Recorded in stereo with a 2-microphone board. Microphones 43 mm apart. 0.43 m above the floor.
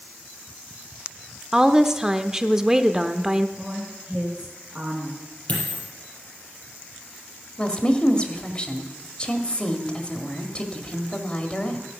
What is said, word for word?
All this time she was waited on by his honor. Whilst making this reflection, chance seemed, as it were, to give him the lie direct.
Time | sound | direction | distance
1.5 | a woman speaking | 15° right (ahead or behind) | 0.7 m
3.6 | a woman speaking | 20° right (ahead or behind) | 3.5 m
5.5 | a dropped coin | 35° left (ahead or behind) | 5.5 m
7.6 | a woman speaking | 25° left (ahead or behind) | 1.7 m